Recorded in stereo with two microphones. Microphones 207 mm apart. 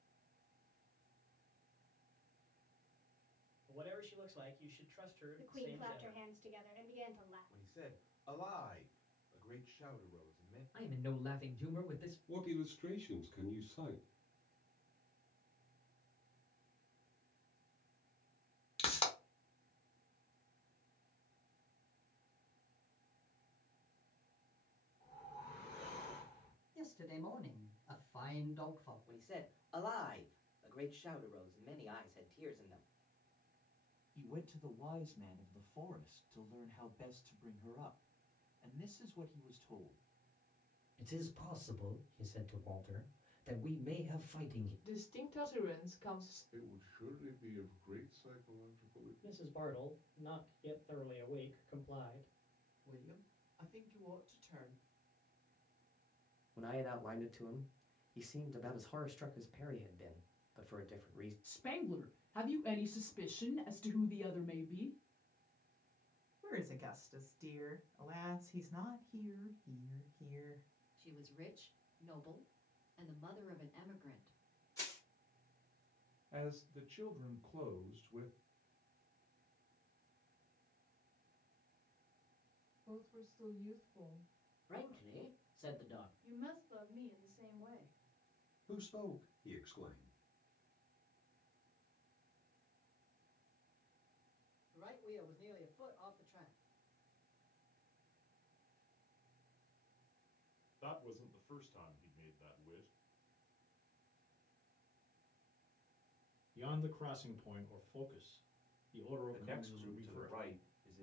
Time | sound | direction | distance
3.7 | a man speaking | 15° right (ahead or behind) | 1.3 m
5.4 | a woman speaking | 35° right (ahead or behind) | 0.8 m
7.5 | a man speaking | 20° left (ahead or behind) | 0.9 m
10.7 | a man speaking | 10° left (ahead or behind) | 1.3 m
12.3 | a man speaking | 35° left (ahead or behind) | 1.7 m
18.8 | a pop | 30° left (ahead or behind) | 0.6 m
25.0 | a whoosh | 35° right (ahead or behind) | 1.6 m
26.8 | a man speaking | 10° left (ahead or behind) | 1.6 m
29.1 | a man speaking | centre (ahead or behind) | 1.2 m
34.1 | a man speaking | 5° left (ahead or behind) | 1.6 m
41.0 | a man speaking | 35° right (ahead or behind) | 1.7 m
44.8 | a woman speaking | 25° left (ahead or behind) | 0.9 m
46.5 | a man speaking | 25° right (ahead or behind) | 1.2 m
49.2 | a man speaking | 35° left (ahead or behind) | 1.1 m
52.9 | a woman speaking | 30° right (ahead or behind) | 1.6 m
56.6 | a man speaking | centre (ahead or behind) | 0.7 m
61.4 | a woman speaking | 10° left (ahead or behind) | 0.7 m
66.4 | a woman speaking | 15° right (ahead or behind) | 0.8 m
71.0 | a woman speaking | 5° left (ahead or behind) | 1.0 m
74.8 | crushing | 15° left (ahead or behind) | 1.4 m
76.3 | a man speaking | 30° right (ahead or behind) | 0.7 m
82.9 | a woman speaking | 15° right (ahead or behind) | 1.3 m
84.7 | a man speaking | 20° left (ahead or behind) | 1.2 m
86.2 | a woman speaking | 45° right (ahead or behind) | 1.2 m
88.7 | a man speaking | 20° left (ahead or behind) | 0.8 m
94.7 | a man speaking | 10° right (ahead or behind) | 1.7 m
100.8 | a man speaking | 30° left (ahead or behind) | 1.1 m
106.5 | a man speaking | 35° right (ahead or behind) | 1.5 m
109.3 | a man speaking | 10° right (ahead or behind) | 1.2 m